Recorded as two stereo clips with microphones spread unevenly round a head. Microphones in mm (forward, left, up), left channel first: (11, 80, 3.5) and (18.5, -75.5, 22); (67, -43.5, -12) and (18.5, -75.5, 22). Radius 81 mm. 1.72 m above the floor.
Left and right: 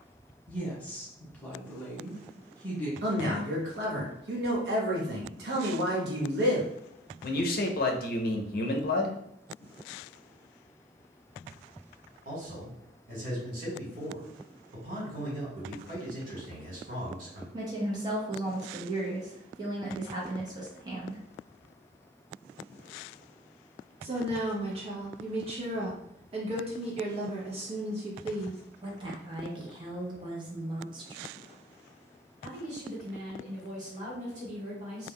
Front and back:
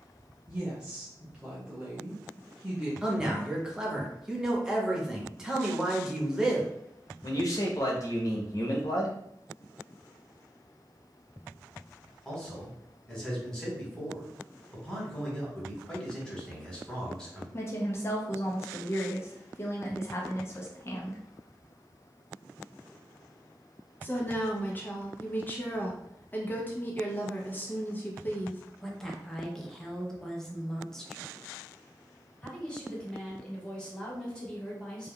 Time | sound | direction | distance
0.5 | a woman speaking | straight behind | 0.9 m
3.0 | a man speaking | 65° right | 1.1 m
7.2 | a man speaking | 65° left | 0.6 m
12.2 | a man speaking | 60° right | 1.5 m
17.5 | a woman speaking | 25° right | 0.6 m
24.0 | a woman speaking | 40° right | 0.6 m
28.8 | a woman speaking | 100° right | 0.6 m
32.4 | a woman speaking | 45° right | 1.4 m